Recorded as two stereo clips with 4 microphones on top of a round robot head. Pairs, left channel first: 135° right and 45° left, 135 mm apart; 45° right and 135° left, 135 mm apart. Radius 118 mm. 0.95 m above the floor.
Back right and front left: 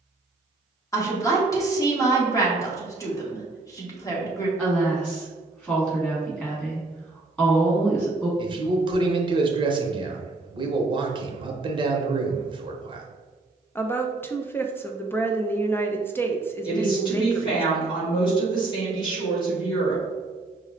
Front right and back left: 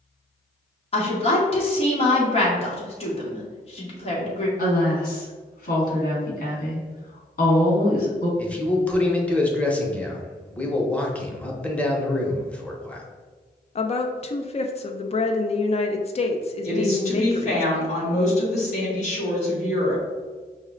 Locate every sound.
0.9 s a woman speaking: 75° right, 1.2 m
4.6 s a woman speaking: 55° right, 1.6 m
8.4 s a man speaking: 30° left, 0.9 m
13.8 s a woman speaking: 65° right, 0.5 m
16.6 s a woman speaking: 80° right, 1.9 m